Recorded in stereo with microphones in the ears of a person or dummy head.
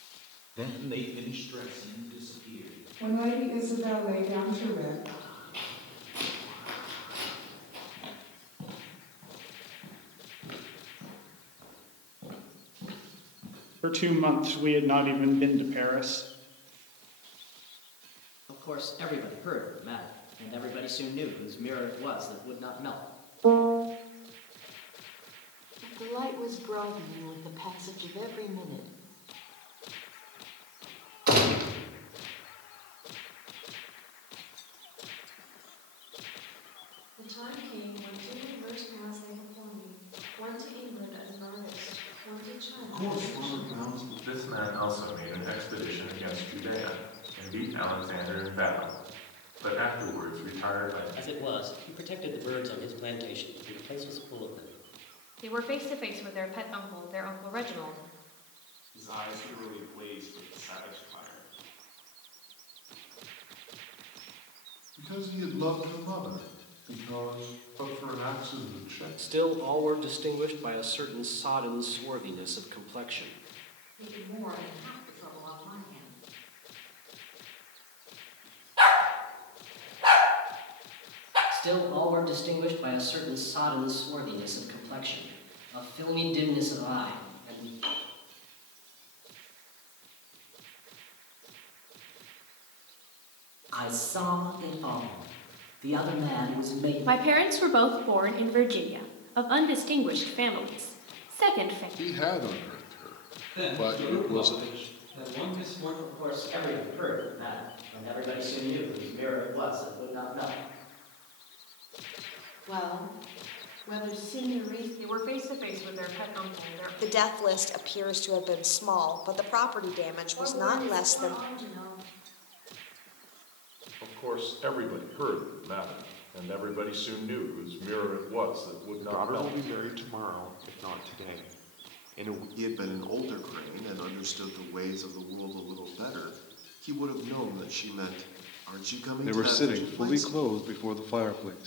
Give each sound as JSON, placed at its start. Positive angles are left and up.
{"t": 0.6, "sound": "a man speaking", "side_deg": 0, "distance_m": 0.7}
{"t": 3.0, "sound": "a woman speaking", "side_deg": -55, "distance_m": 6.5}
{"t": 5.0, "sound": "footsteps", "side_deg": -40, "distance_m": 3.0}
{"t": 8.0, "sound": "footsteps", "side_deg": -30, "distance_m": 3.0}
{"t": 13.8, "sound": "a man speaking", "side_deg": -40, "distance_m": 1.2}
{"t": 18.5, "sound": "a man speaking", "side_deg": 50, "distance_m": 1.9}
{"t": 23.4, "sound": "a piano", "side_deg": -70, "distance_m": 0.9}
{"t": 25.8, "sound": "a woman speaking", "side_deg": -15, "distance_m": 0.8}
{"t": 31.3, "sound": "a gunshot", "side_deg": -45, "distance_m": 2.0}
{"t": 37.2, "sound": "a woman speaking", "side_deg": -80, "distance_m": 5.0}
{"t": 42.8, "sound": "a man speaking", "side_deg": -40, "distance_m": 7.0}
{"t": 44.2, "sound": "a man speaking", "side_deg": -85, "distance_m": 3.0}
{"t": 51.2, "sound": "a man speaking", "side_deg": 40, "distance_m": 2.5}
{"t": 55.4, "sound": "a woman speaking", "side_deg": -5, "distance_m": 2.5}
{"t": 58.9, "sound": "a man speaking", "side_deg": -35, "distance_m": 3.5}
{"t": 65.0, "sound": "a man speaking", "side_deg": -85, "distance_m": 3.0}
{"t": 69.2, "sound": "a man speaking", "side_deg": -40, "distance_m": 0.9}
{"t": 74.0, "sound": "a woman speaking", "side_deg": -65, "distance_m": 3.0}
{"t": 78.8, "sound": "a dog barking", "side_deg": -25, "distance_m": 2.5}
{"t": 81.5, "sound": "a man speaking", "side_deg": -55, "distance_m": 3.0}
{"t": 87.8, "sound": "a piano", "side_deg": -60, "distance_m": 3.0}
{"t": 93.7, "sound": "a man speaking", "side_deg": -75, "distance_m": 2.5}
{"t": 97.1, "sound": "a woman speaking", "side_deg": -45, "distance_m": 0.8}
{"t": 102.0, "sound": "a man speaking", "side_deg": 20, "distance_m": 1.1}
{"t": 103.5, "sound": "a man speaking", "side_deg": -45, "distance_m": 7.0}
{"t": 106.0, "sound": "a man speaking", "side_deg": -80, "distance_m": 5.5}
{"t": 112.7, "sound": "a woman speaking", "side_deg": 15, "distance_m": 3.0}
{"t": 115.0, "sound": "a woman speaking", "side_deg": -65, "distance_m": 2.0}
{"t": 117.0, "sound": "a woman speaking", "side_deg": 60, "distance_m": 0.9}
{"t": 120.4, "sound": "a woman speaking", "side_deg": -45, "distance_m": 2.0}
{"t": 124.0, "sound": "a man speaking", "side_deg": -30, "distance_m": 1.3}
{"t": 129.0, "sound": "a man speaking", "side_deg": -30, "distance_m": 0.8}
{"t": 132.6, "sound": "a man speaking", "side_deg": -80, "distance_m": 1.2}
{"t": 139.2, "sound": "a man speaking", "side_deg": 10, "distance_m": 0.7}